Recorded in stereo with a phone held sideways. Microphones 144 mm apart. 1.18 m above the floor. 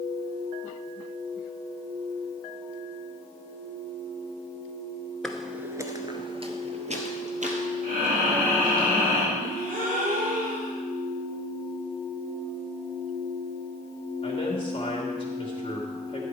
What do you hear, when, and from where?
5.2 s footsteps: 5° left (ahead or behind), 1.1 m; by 8.8 s 70° right (ahead or behind), 3.5 m
7.8 s breathing: 70° right (ahead or behind), 2.5 m
9.4 s a gasp: 85° right, 2.5 m
14.2 s a man speaking: 40° left (ahead or behind), 3 m